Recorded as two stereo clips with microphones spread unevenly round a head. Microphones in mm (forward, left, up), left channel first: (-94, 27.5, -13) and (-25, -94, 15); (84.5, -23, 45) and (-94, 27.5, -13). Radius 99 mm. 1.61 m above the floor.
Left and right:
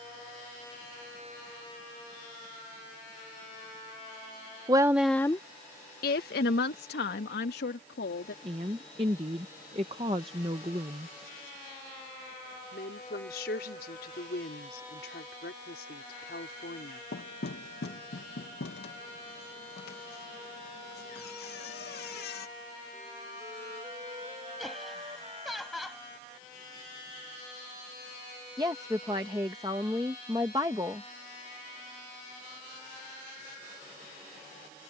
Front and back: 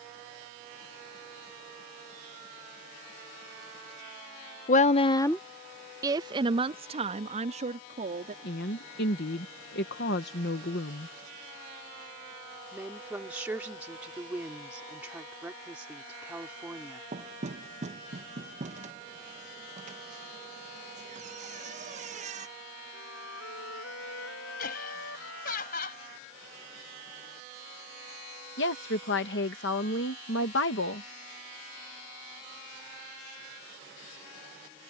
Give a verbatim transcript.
Well, ma'am, if in a month's time I'm short of coal, that and, indeed, it caused no gloom. Men flung certainty to the winds and tracked recklessly to California. Yes, replied Haig solemnly, my Bible.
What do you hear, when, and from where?
4.7 s a woman speaking: 10° right; by 8.3 s 105° left
8.4 s a woman speaking: 5° right
12.7 s a woman speaking: 80° left
17.1 s knocking: 105° left
22.9 s a flute: 5° left
24.6 s laughter: 30° left
28.6 s a woman speaking: 10° left